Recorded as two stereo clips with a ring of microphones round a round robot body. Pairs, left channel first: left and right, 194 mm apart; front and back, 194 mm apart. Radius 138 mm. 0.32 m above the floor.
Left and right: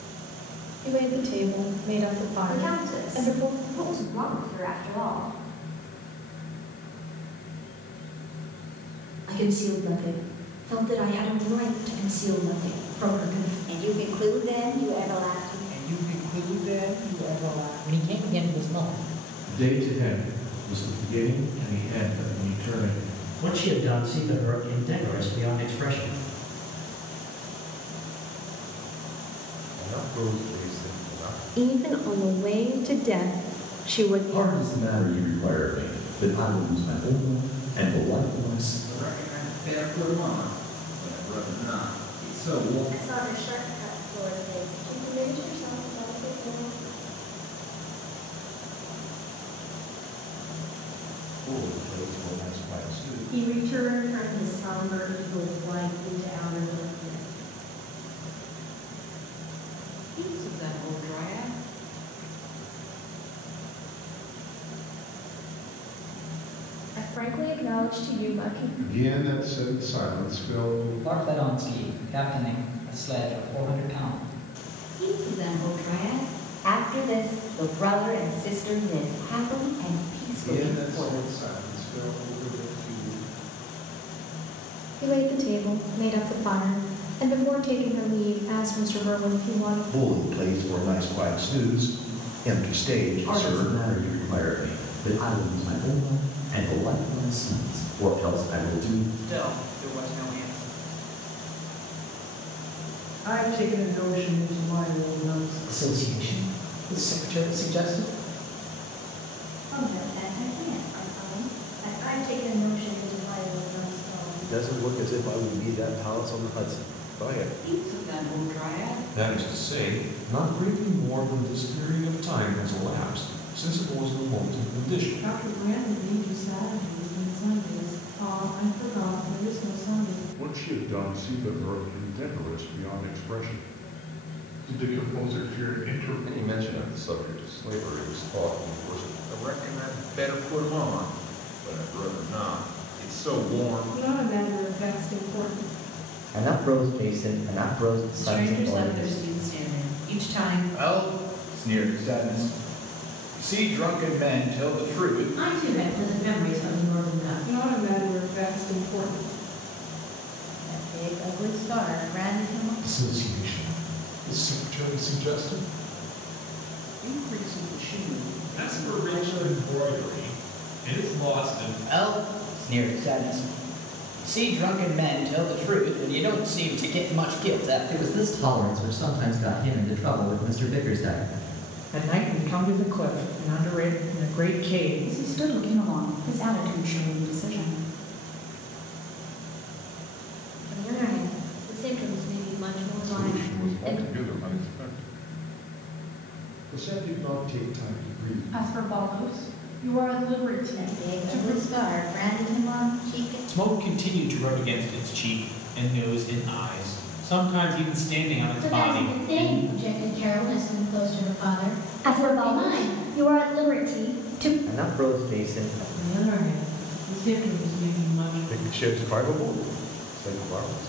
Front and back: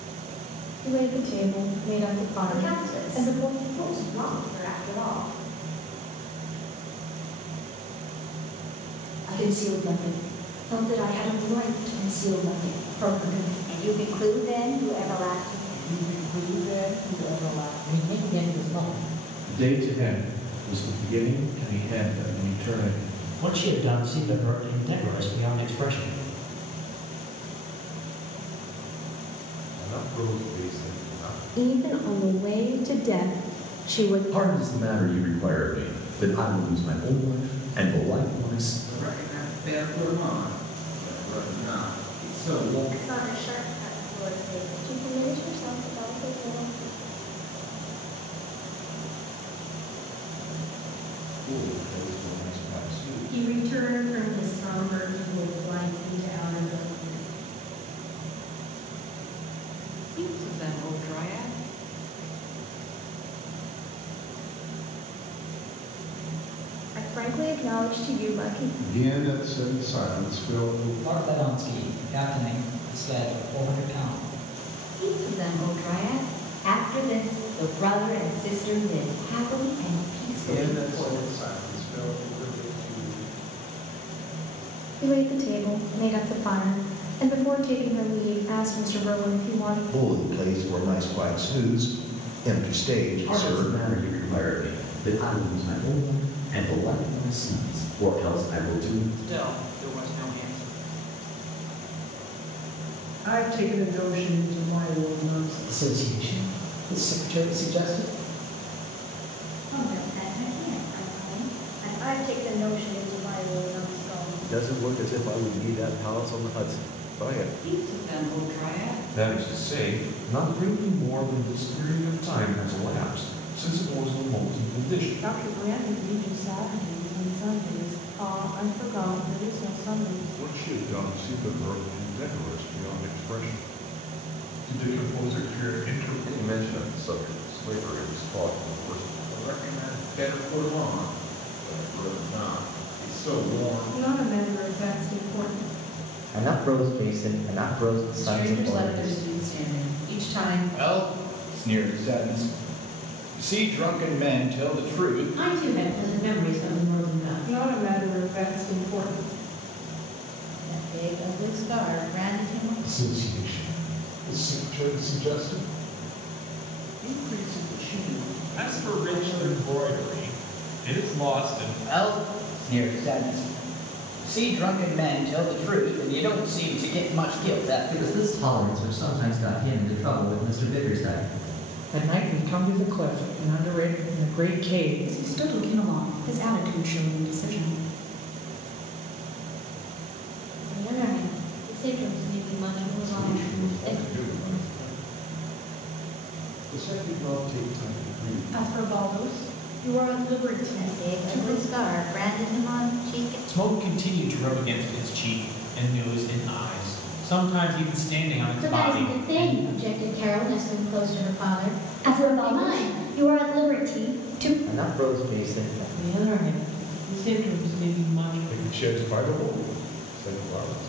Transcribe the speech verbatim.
He laid the table, made out the The fire, and Countess. before What was wrong with her after all? I concealed nothing. Felt that I had a right to conceal nothing from her companion. And you conclude then, you everlasting? And you conclude then, you everlasting? And he came again to this moment. The day to him was the beginning and the end of an eternity. What she had done seemed to her indecorous beyond expression. Even on the way to death, she would... Pardon is the matter you require of me, that I will lose my own life, and will likewise... It's so long. I saw her sharp cut forward face. Did you convince yourself that that was his name? He returned from his somber eagle flight into outer darkness. Thinks of that old dryad. I frankly acknowledge to you, Marquis. Again, at the sudden silence, filled. Mark Badonsky, captaining a sledge of four hundred pounds. Peace of them, O Dryad. After this, the brother and sister live happily and peacefully. Again, at the sudden silence, filled over the two. He laid the table, made up the fire, and before taking her leave, asked Mister Berwin if he wanted... Bulletin place for nice quiet snooze. Empty stage, sir. Does it matter you require of me, that I will lose my own life, and the life of my sons, or else I will do... Still, there was no answer. I've taken a notion into my old nurse association. The secretary suggested. I'll note that gently, and I've taken a notion into my old nurse gone. It doesn't look as if I would need that palace on the Hudson, but I have heaps of them, old Dryad. That is to say, not greatly more than this period of time has elapsed since it was the molten condition. Doctor granted me to Saturdays and Sundays. Ah, I forgot, there is no Sunday. What she had done seemed to her indecorous beyond expression. Did the composer fear inter... Any mention of the subject of slavery was taught universally. I reckon I'd better put them on, but I'd rather not. It's so warm. Not a matter of vast importance. Enough rose basin, enough rose sons of Strangers left their students standing. Each time... Well, sneered Sadness. You see, drunken men tell the truth. I too had pleasant memories of the Northern Cup. Not a matter of vast importance. That big, ugly scar granted him association. The secretary suggested. Increases the shoe. As for rich embroidery, it is lost in... Well, sneered Sadness. You see, drunken men tell the truth, and you don't seem to get much guilt at it. It was this tolerance which sometimes got him into trouble with Mister Bickersdyke. At night, when he come to the cliff, and under it, in a great cave, as he stood looking along, his attitude showed indecision. On the other hand, the symptoms may be much more violent. The said did not take time to breathe. As for Baldos, you are at liberty. That big, ugly scar branded him on cheek. Smoke continued to rub against its cheek, and nose, and eyes. Sometimes even standing on its but body. But that's the thing, objected Carol, nestling close to her father. After about mine, you are at liberty to... Enough rose basin. On the other hand, the symptoms may be much... Think the shed's carnival? It's like flowers.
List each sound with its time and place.
0.8 s a woman speaking: 80° right, 1.2 m
2.5 s a woman speaking: 20° left, 2.5 m
9.3 s a woman speaking: 130° right, 1.4 m
13.7 s a woman speaking: 80° right, 1.0 m
15.7 s a woman speaking: 65° right, 1.1 m
17.8 s a man speaking: 70° right, 1.1 m
19.5 s a man speaking: straight behind, 2.5 m
23.4 s a man speaking: 125° left, 2 m
29.8 s a man speaking: 55° right, 1.0 m
31.6 s a woman speaking: 15° left, 0.9 m
34.3 s a man speaking: 90° left, 1.6 m
38.9 s a man speaking: 150° right, 3 m
42.9 s a woman speaking: 80° right, 1.4 m
44.8 s a woman speaking: 125° left, 1.4 m
51.4 s a man speaking: 15° left, 2.5 m
53.3 s a woman speaking: 170° right, 2 m
60.2 s a woman speaking: 80° left, 1.2 m
67.0 s a woman speaking: 120° left, 0.9 m
68.8 s a man speaking: 50° left, 2 m
71.0 s a man speaking: 175° right, 2 m
75.0 s a woman speaking: 105° left, 1.3 m
76.6 s a woman speaking: 25° left, 1.5 m
80.3 s a man speaking: 80° left, 2 m
85.0 s a woman speaking: 55° left, 1.5 m
89.9 s a man speaking: 155° right, 1.3 m
93.2 s a man speaking: 15° left, 2.5 m
99.2 s a woman speaking: 150° right, 1.0 m
103.2 s a woman speaking: 175° left, 1.9 m
105.7 s a man speaking: 175° left, 1.0 m
109.7 s a woman speaking: 155° right, 1.9 m
112.0 s a woman speaking: 100° left, 1.9 m
114.4 s a man speaking: 55° left, 0.9 m
117.6 s a woman speaking: 170° right, 1.6 m
119.2 s a man speaking: 70° right, 1.5 m
125.2 s a woman speaking: 100° left, 1.8 m
130.4 s a man speaking: 125° right, 0.9 m
134.7 s a man speaking: 45° left, 2 m
136.2 s a man speaking: 115° right, 1.0 m
139.3 s a man speaking: straight ahead, 1.4 m
143.9 s a woman speaking: 50° left, 2.5 m
146.3 s a man speaking: 135° right, 0.9 m
148.2 s a woman speaking: 125° right, 1.2 m
150.7 s a man speaking: 160° right, 1.2 m
155.4 s a woman speaking: 140° left, 2.5 m
157.4 s a woman speaking: 105° left, 2 m
160.7 s a woman speaking: 175° left, 1.0 m
162.8 s a man speaking: 120° right, 1.5 m
167.0 s a man speaking: 120° right, 0.9 m
168.6 s a man speaking: 100° left, 2.5 m
171.9 s a man speaking: 80° right, 1.3 m
177.9 s a man speaking: 115° right, 1.9 m
181.9 s a man speaking: 150° left, 1.1 m
185.1 s a woman speaking: 175° left, 1.3 m
190.7 s a woman speaking: 175° right, 1.5 m
193.0 s a man speaking: 10° left, 1.3 m
196.7 s a man speaking: 120° right, 1.1 m
198.5 s a woman speaking: 170° left, 1.5 m
200.8 s a woman speaking: 105° left, 1.4 m
203.5 s a man speaking: 50° left, 1.9 m
208.6 s a woman speaking: 115° left, 1.7 m
212.0 s a woman speaking: 170° right, 1.3 m
214.7 s a man speaking: 155° right, 0.9 m
216.0 s a woman speaking: 135° left, 1.8 m
218.5 s a man speaking: 10° left, 1.4 m